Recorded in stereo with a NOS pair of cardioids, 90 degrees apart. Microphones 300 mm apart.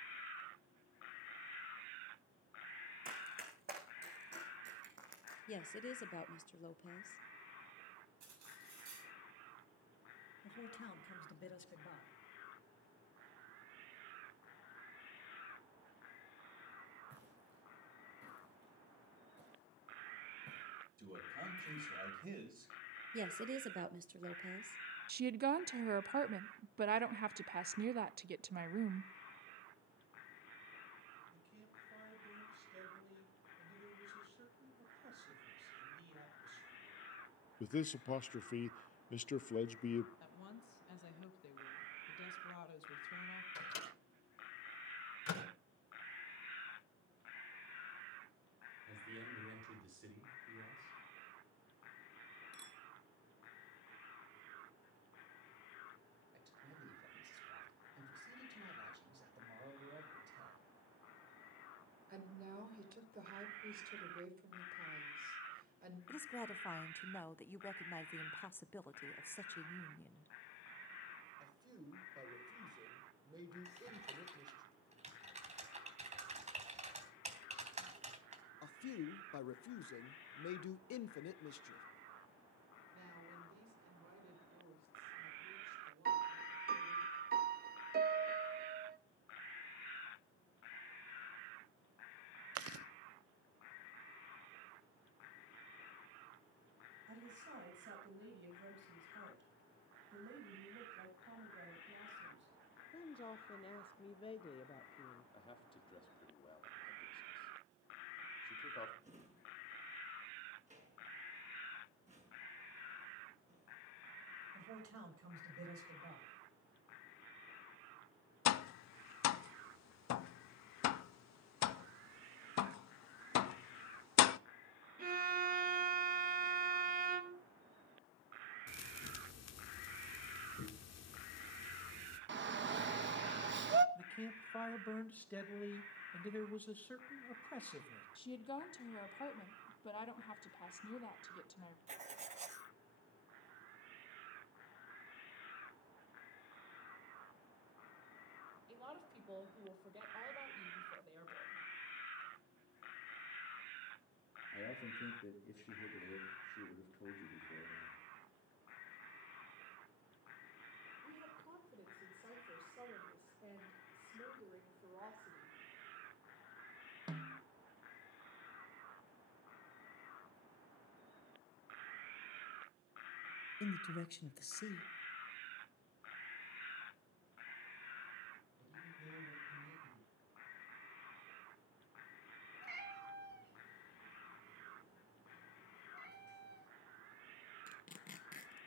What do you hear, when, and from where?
3.0 s running footsteps: 30° right, 6 m; by 5.4 s 45° right, 4.5 m
5.5 s a woman speaking: 25° left, 1.2 m
8.2 s cutlery clinking: 70° right, 7 m
10.4 s a man speaking: 40° left, 2.5 m
17.1 s footsteps: 35° right, 7 m
21.0 s a man speaking: 30° right, 8 m
23.1 s a woman speaking: 25° right, 1.4 m
25.1 s a woman speaking: 35° right, 0.5 m
31.3 s a man speaking: 35° right, 9.5 m
37.6 s a man speaking: 25° left, 0.6 m
40.2 s a woman speaking: 70° left, 1.9 m
43.5 s a microwave: 65° left, 5 m
48.9 s a man speaking: 40° right, 6 m
52.5 s a clink: 35° right, 1.9 m
56.3 s a man speaking: 35° right, 8 m
62.1 s a woman speaking: 30° right, 5 m
66.1 s a woman speaking: 5° left, 1.0 m
71.4 s a man speaking: 15° right, 5 m
73.7 s typing on a keyboard: 25° right, 3.5 m
78.6 s a man speaking: 70° left, 0.9 m
82.9 s a woman speaking: 60° right, 5.5 m
86.0 s a piano: 35° right, 0.6 m
92.5 s chewing: 55° right, 0.8 m
97.1 s a woman speaking: 40° right, 7 m
102.9 s a woman speaking: 20° left, 0.8 m
105.3 s a man speaking: 20° left, 3 m
109.0 s a drawer: 25° right, 7 m
114.5 s a man speaking: 50° right, 9 m
118.5 s tapping: 65° left, 0.6 m
125.0 s a violin: 30° right, 1.3 m
128.7 s a thud: 60° left, 2 m
132.3 s a shout: 40° right, 1.3 m
133.9 s a man speaking: 5° left, 2.5 m
138.2 s a woman speaking: 20° left, 2.0 m
141.9 s writing: 25° right, 0.5 m
148.7 s a woman speaking: 15° right, 5.5 m
154.5 s a man speaking: 35° left, 3.5 m
161.0 s a woman speaking: 20° right, 5 m
167.1 s a snare drum: 15° right, 1.2 m
173.6 s a man speaking: 35° left, 1.3 m
178.6 s a man speaking: 30° right, 9.5 m
182.6 s a cat meowing: 35° right, 3.5 m
187.7 s tearing paper: 25° left, 1.4 m